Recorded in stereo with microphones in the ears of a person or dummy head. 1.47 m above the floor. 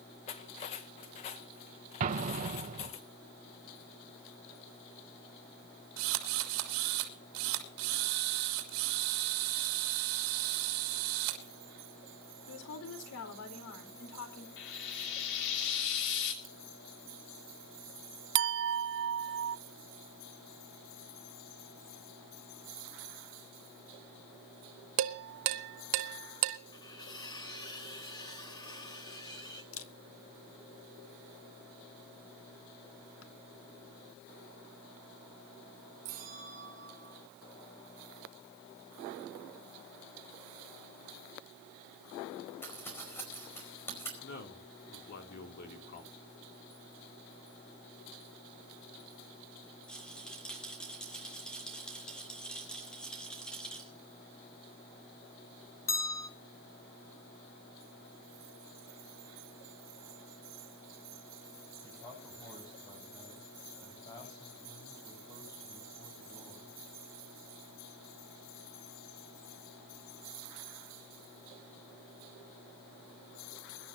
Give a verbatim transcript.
He was holding Estrella by the arm and talking. No, replied the old lady promptly. He caught the horse by the head and fastened him to a post before the door.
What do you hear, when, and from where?
0.3 s cutlery clinking: 30° left (ahead or behind), 0.7 m
2.0 s an explosion: 45° right (ahead or behind), 1.0 m
6.0 s a drill: 85° right, 3 m
12.5 s a woman speaking: 85° left, 4 m
14.6 s frying: 65° left (ahead or behind), 2.5 m
16.4 s a ringtone: 75° right (ahead or behind), 3 m
18.4 s a clink: 55° right (ahead or behind), 0.5 m
25.0 s dishes clattering: 60° right (ahead or behind), 0.9 m
26.7 s cutlery clinking: 20° left (ahead or behind), 1.2 m
29.7 s a camera shutter: 70° left (ahead or behind), 0.9 m
36.0 s a bell: 40° right (ahead or behind), 2.5 m
42.6 s crumpling: 15° left (ahead or behind), 4.5 m
44.2 s a man speaking: 55° left (ahead or behind), 3 m
49.9 s a rattle: 5° left (ahead or behind), 3 m
55.9 s a bell: 15° left (ahead or behind), 0.6 m
61.8 s a man speaking: 20° left (ahead or behind), 10 m